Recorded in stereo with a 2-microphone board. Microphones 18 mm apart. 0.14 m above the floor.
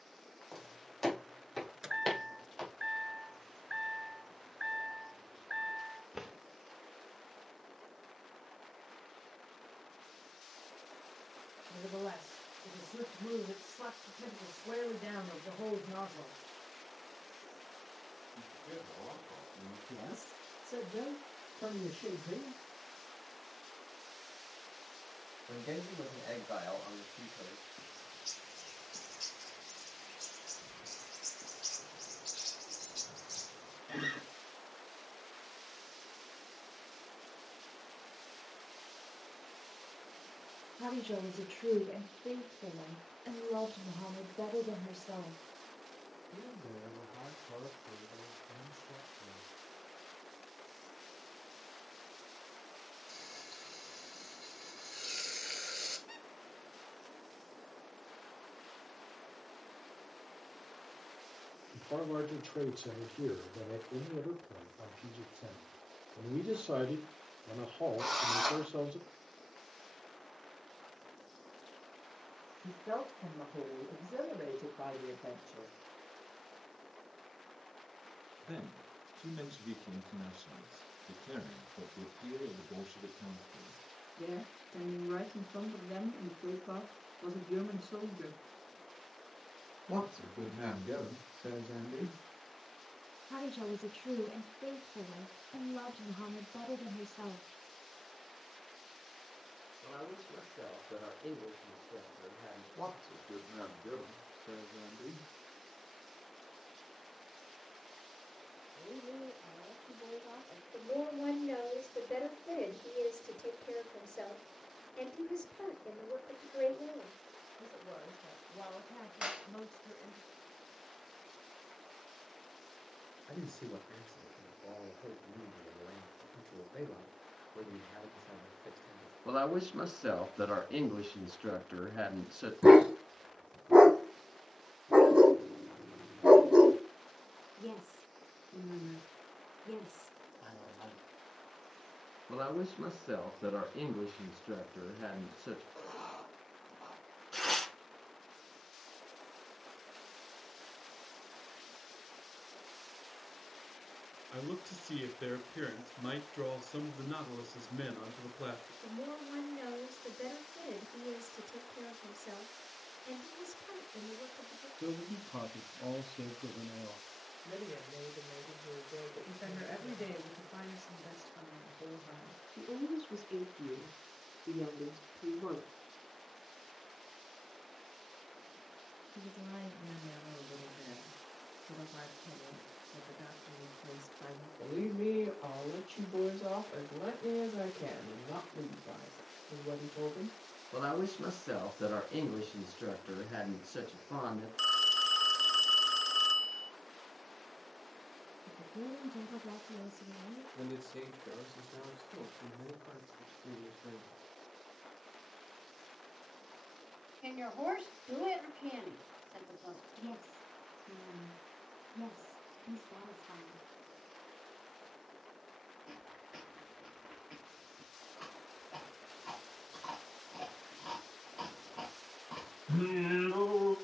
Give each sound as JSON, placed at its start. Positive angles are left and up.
{"t": 0.5, "sound": "footsteps", "side_deg": 10, "distance_m": 4.0}
{"t": 1.8, "sound": "a chime", "side_deg": -35, "distance_m": 0.7}
{"t": 6.1, "sound": "a drawer", "side_deg": -30, "distance_m": 0.9}
{"t": 11.7, "sound": "a man speaking", "side_deg": 5, "distance_m": 3.5}
{"t": 18.4, "sound": "a man speaking", "side_deg": 25, "distance_m": 2.0}
{"t": 19.9, "sound": "a man speaking", "side_deg": -15, "distance_m": 3.0}
{"t": 25.5, "sound": "a man speaking", "side_deg": 20, "distance_m": 5.0}
{"t": 27.8, "sound": "a bird", "side_deg": 40, "distance_m": 1.6}
{"t": 33.9, "sound": "a guitar", "side_deg": 20, "distance_m": 2.5}
{"t": 40.8, "sound": "a woman speaking", "side_deg": 10, "distance_m": 3.0}
{"t": 46.3, "sound": "a man speaking", "side_deg": 15, "distance_m": 4.5}
{"t": 53.1, "sound": "frying", "side_deg": 0, "distance_m": 1.3}
{"t": 56.1, "sound": "a squeak", "side_deg": 30, "distance_m": 0.9}
{"t": 61.7, "sound": "a man speaking", "side_deg": -60, "distance_m": 3.0}
{"t": 68.0, "sound": "a drill", "side_deg": -5, "distance_m": 2.5}
{"t": 72.6, "sound": "a woman speaking", "side_deg": -10, "distance_m": 5.5}
{"t": 78.4, "sound": "a man speaking", "side_deg": -35, "distance_m": 1.8}
{"t": 84.2, "sound": "a woman speaking", "side_deg": -5, "distance_m": 1.3}
{"t": 89.9, "sound": "a man speaking", "side_deg": -55, "distance_m": 2.5}
{"t": 93.3, "sound": "a woman speaking", "side_deg": 20, "distance_m": 1.1}
{"t": 99.8, "sound": "a woman speaking", "side_deg": -5, "distance_m": 3.5}
{"t": 102.8, "sound": "a man speaking", "side_deg": -15, "distance_m": 4.5}
{"t": 108.8, "sound": "a woman speaking", "side_deg": -20, "distance_m": 5.0}
{"t": 110.7, "sound": "a woman speaking", "side_deg": 50, "distance_m": 1.9}
{"t": 117.6, "sound": "a woman speaking", "side_deg": 40, "distance_m": 2.5}
{"t": 119.2, "sound": "a clap", "side_deg": -55, "distance_m": 2.5}
{"t": 123.3, "sound": "a man speaking", "side_deg": 25, "distance_m": 1.5}
{"t": 129.2, "sound": "a woman speaking", "side_deg": -35, "distance_m": 1.5}
{"t": 132.6, "sound": "a dog barking", "side_deg": -75, "distance_m": 3.0}
{"t": 137.6, "sound": "a woman speaking", "side_deg": 0, "distance_m": 1.3}
{"t": 140.4, "sound": "a man speaking", "side_deg": -30, "distance_m": 2.5}
{"t": 142.3, "sound": "a woman speaking", "side_deg": -15, "distance_m": 1.2}
{"t": 145.8, "sound": "writing", "side_deg": 25, "distance_m": 1.3}
{"t": 147.3, "sound": "tearing paper", "side_deg": 15, "distance_m": 2.0}
{"t": 154.3, "sound": "a man speaking", "side_deg": 25, "distance_m": 1.4}
{"t": 158.8, "sound": "a woman speaking", "side_deg": -40, "distance_m": 1.6}
{"t": 164.8, "sound": "a man speaking", "side_deg": 10, "distance_m": 1.1}
{"t": 167.4, "sound": "a woman speaking", "side_deg": -15, "distance_m": 6.0}
{"t": 169.3, "sound": "a woman speaking", "side_deg": 20, "distance_m": 2.5}
{"t": 172.6, "sound": "a woman speaking", "side_deg": -30, "distance_m": 1.3}
{"t": 179.2, "sound": "a woman speaking", "side_deg": -35, "distance_m": 2.0}
{"t": 184.6, "sound": "a woman speaking", "side_deg": 20, "distance_m": 4.5}
{"t": 190.7, "sound": "a woman speaking", "side_deg": 15, "distance_m": 1.8}
{"t": 194.6, "sound": "a phone ringing", "side_deg": 15, "distance_m": 0.9}
{"t": 198.5, "sound": "a woman speaking", "side_deg": 25, "distance_m": 1.3}
{"t": 200.6, "sound": "a man speaking", "side_deg": -25, "distance_m": 3.5}
{"t": 207.2, "sound": "a woman speaking", "side_deg": -60, "distance_m": 3.0}
{"t": 210.0, "sound": "a woman speaking", "side_deg": -20, "distance_m": 1.7}
{"t": 215.9, "sound": "chewing", "side_deg": -25, "distance_m": 4.0}
{"t": 222.7, "sound": "singing", "side_deg": -25, "distance_m": 5.0}